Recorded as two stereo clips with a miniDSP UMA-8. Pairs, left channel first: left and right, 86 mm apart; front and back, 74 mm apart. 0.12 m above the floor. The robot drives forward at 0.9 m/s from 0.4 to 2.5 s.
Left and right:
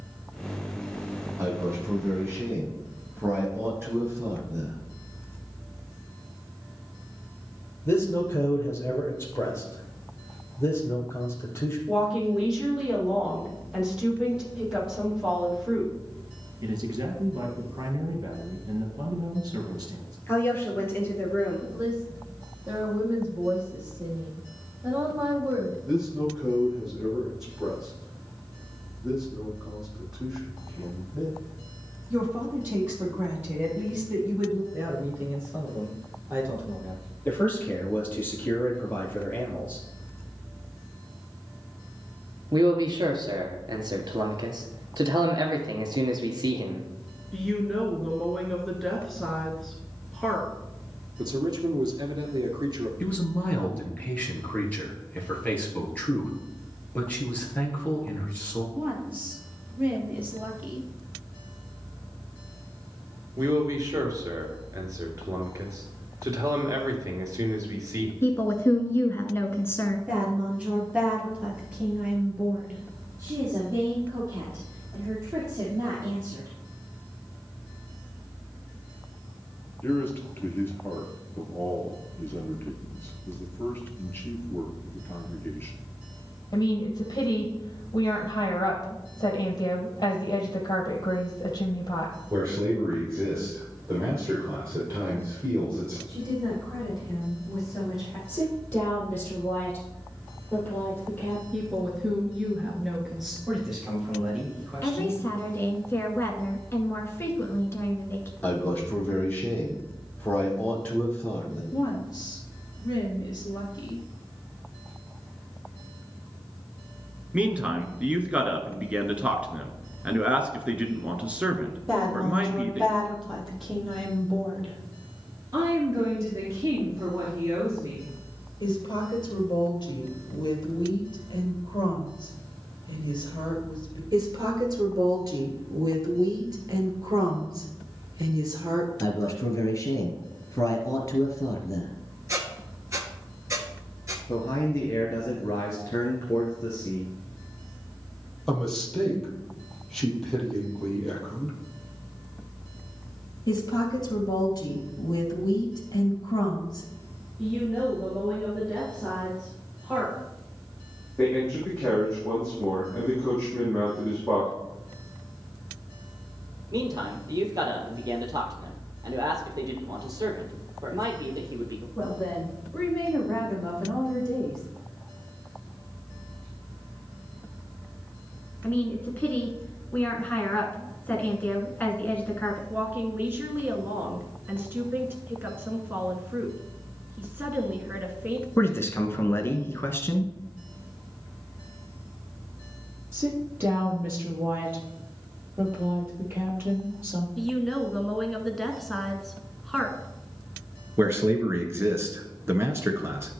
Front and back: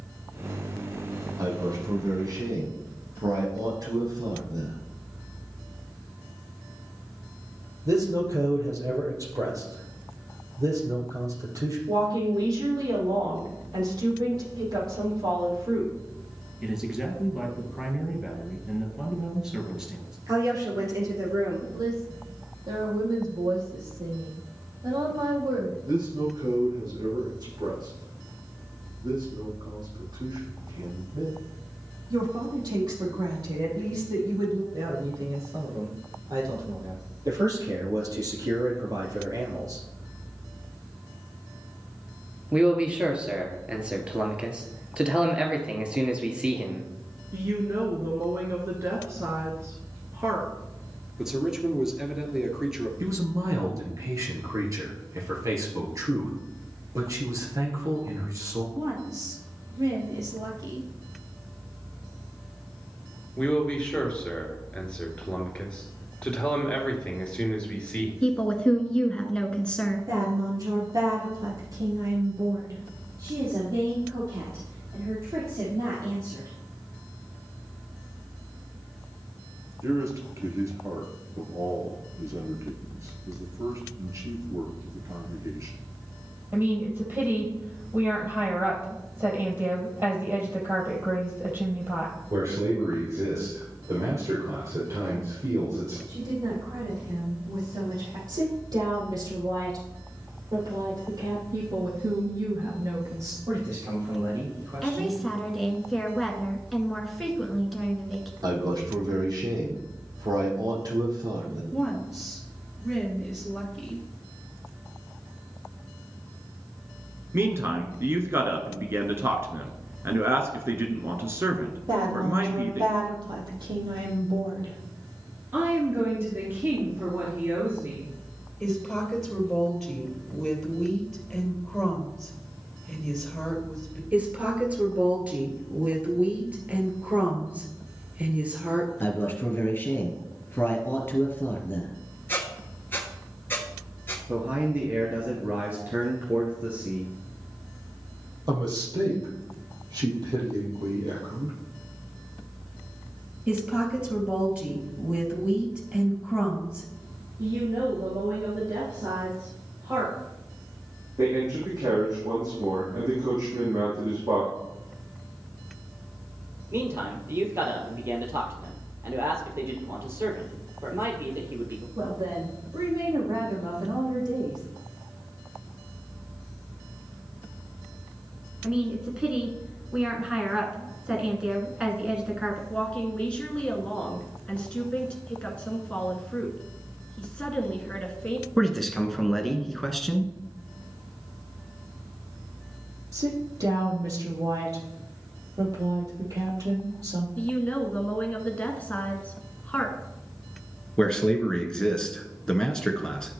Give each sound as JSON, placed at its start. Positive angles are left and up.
{"t": 1.4, "sound": "a man speaking", "azimuth_deg": -145, "distance_m": 4.5}
{"t": 7.8, "sound": "a man speaking", "azimuth_deg": 150, "distance_m": 3.5}
{"t": 11.9, "sound": "a woman speaking", "azimuth_deg": -170, "distance_m": 5.0}
{"t": 16.6, "sound": "a man speaking", "azimuth_deg": -95, "distance_m": 2.5}
{"t": 20.3, "sound": "a woman speaking", "azimuth_deg": 150, "distance_m": 3.5}
{"t": 21.6, "sound": "a woman speaking", "azimuth_deg": -160, "distance_m": 4.0}
{"t": 25.8, "sound": "a man speaking", "azimuth_deg": -175, "distance_m": 5.0}
{"t": 32.1, "sound": "a woman speaking", "azimuth_deg": -160, "distance_m": 4.0}
{"t": 34.7, "sound": "a man speaking", "azimuth_deg": -155, "distance_m": 4.5}
{"t": 37.2, "sound": "a man speaking", "azimuth_deg": 155, "distance_m": 3.5}
{"t": 42.5, "sound": "a man speaking", "azimuth_deg": -105, "distance_m": 1.8}
{"t": 47.3, "sound": "a woman speaking", "azimuth_deg": 180, "distance_m": 1.4}
{"t": 51.2, "sound": "a man speaking", "azimuth_deg": -95, "distance_m": 1.9}
{"t": 53.0, "sound": "a man speaking", "azimuth_deg": 160, "distance_m": 3.0}
{"t": 58.8, "sound": "a woman speaking", "azimuth_deg": -155, "distance_m": 3.0}
{"t": 63.4, "sound": "a man speaking", "azimuth_deg": -70, "distance_m": 2.0}
{"t": 68.2, "sound": "a woman speaking", "azimuth_deg": 65, "distance_m": 1.2}
{"t": 70.1, "sound": "a woman speaking", "azimuth_deg": -160, "distance_m": 2.5}
{"t": 73.2, "sound": "a woman speaking", "azimuth_deg": -145, "distance_m": 3.0}
{"t": 79.8, "sound": "a man speaking", "azimuth_deg": 150, "distance_m": 2.5}
{"t": 86.5, "sound": "a woman speaking", "azimuth_deg": 125, "distance_m": 3.0}
{"t": 92.3, "sound": "a man speaking", "azimuth_deg": -150, "distance_m": 4.0}
{"t": 96.1, "sound": "a woman speaking", "azimuth_deg": -175, "distance_m": 4.5}
{"t": 98.3, "sound": "a woman speaking", "azimuth_deg": 165, "distance_m": 4.5}
{"t": 101.5, "sound": "a woman speaking", "azimuth_deg": -175, "distance_m": 1.7}
{"t": 103.5, "sound": "a man speaking", "azimuth_deg": -175, "distance_m": 4.0}
{"t": 104.8, "sound": "a woman speaking", "azimuth_deg": 90, "distance_m": 1.8}
{"t": 108.4, "sound": "a man speaking", "azimuth_deg": 160, "distance_m": 4.0}
{"t": 111.7, "sound": "a woman speaking", "azimuth_deg": 90, "distance_m": 2.5}
{"t": 117.3, "sound": "a man speaking", "azimuth_deg": -155, "distance_m": 1.4}
{"t": 121.9, "sound": "a woman speaking", "azimuth_deg": 180, "distance_m": 3.5}
{"t": 125.5, "sound": "a woman speaking", "azimuth_deg": -130, "distance_m": 2.5}
{"t": 128.6, "sound": "a woman speaking", "azimuth_deg": 85, "distance_m": 3.0}
{"t": 134.1, "sound": "a woman speaking", "azimuth_deg": -115, "distance_m": 2.5}
{"t": 139.0, "sound": "a man speaking", "azimuth_deg": 55, "distance_m": 2.0}
{"t": 142.3, "sound": "a squeak", "azimuth_deg": -50, "distance_m": 1.4}
{"t": 144.3, "sound": "a man speaking", "azimuth_deg": 130, "distance_m": 1.6}
{"t": 148.5, "sound": "a man speaking", "azimuth_deg": 175, "distance_m": 3.0}
{"t": 153.5, "sound": "a woman speaking", "azimuth_deg": 110, "distance_m": 3.0}
{"t": 157.4, "sound": "a woman speaking", "azimuth_deg": -170, "distance_m": 3.5}
{"t": 161.2, "sound": "a man speaking", "azimuth_deg": 175, "distance_m": 5.0}
{"t": 166.7, "sound": "a man speaking", "azimuth_deg": -130, "distance_m": 2.5}
{"t": 171.9, "sound": "a woman speaking", "azimuth_deg": 170, "distance_m": 5.0}
{"t": 178.6, "sound": "a woman speaking", "azimuth_deg": 125, "distance_m": 1.4}
{"t": 182.7, "sound": "a woman speaking", "azimuth_deg": -60, "distance_m": 1.6}
{"t": 188.6, "sound": "a man speaking", "azimuth_deg": 85, "distance_m": 1.2}
{"t": 193.1, "sound": "a woman speaking", "azimuth_deg": -155, "distance_m": 3.5}
{"t": 197.4, "sound": "a woman speaking", "azimuth_deg": 5, "distance_m": 1.3}
{"t": 201.0, "sound": "a man speaking", "azimuth_deg": -70, "distance_m": 1.3}